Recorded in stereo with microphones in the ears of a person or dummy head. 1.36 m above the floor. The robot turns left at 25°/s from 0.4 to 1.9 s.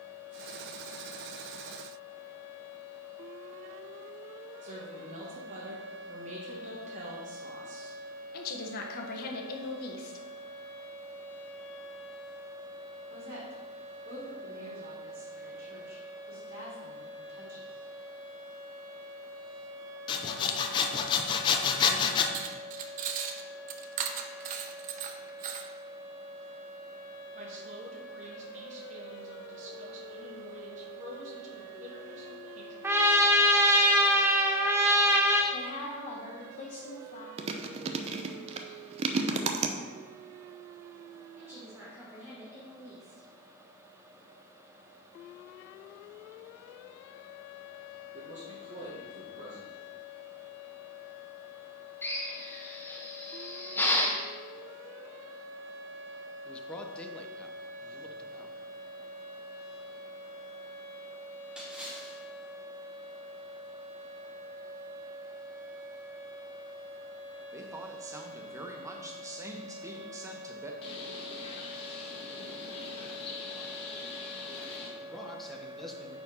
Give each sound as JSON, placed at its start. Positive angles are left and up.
{"t": 4.6, "sound": "a woman speaking", "side_deg": -40, "distance_m": 1.6}
{"t": 8.3, "sound": "a woman speaking", "side_deg": 55, "distance_m": 1.3}
{"t": 13.1, "sound": "a woman speaking", "side_deg": -50, "distance_m": 2.5}
{"t": 20.1, "sound": "sawing", "side_deg": 30, "distance_m": 0.8}
{"t": 22.3, "sound": "cutlery clinking", "side_deg": -45, "distance_m": 0.8}
{"t": 27.4, "sound": "a woman speaking", "side_deg": -40, "distance_m": 2.0}
{"t": 32.8, "sound": "a trumpet", "side_deg": -10, "distance_m": 0.8}
{"t": 35.5, "sound": "a woman speaking", "side_deg": 40, "distance_m": 1.7}
{"t": 37.4, "sound": "chewing", "side_deg": -30, "distance_m": 0.7}
{"t": 41.4, "sound": "a woman speaking", "side_deg": -10, "distance_m": 1.4}
{"t": 48.1, "sound": "a man speaking", "side_deg": -35, "distance_m": 1.6}
{"t": 52.0, "sound": "a drill", "side_deg": 10, "distance_m": 0.9}
{"t": 56.5, "sound": "a man speaking", "side_deg": 10, "distance_m": 0.9}
{"t": 61.6, "sound": "a splash", "side_deg": -5, "distance_m": 1.3}
{"t": 67.5, "sound": "a woman speaking", "side_deg": -15, "distance_m": 0.8}
{"t": 70.8, "sound": "a bird", "side_deg": 35, "distance_m": 1.9}
{"t": 75.0, "sound": "a man speaking", "side_deg": 5, "distance_m": 1.3}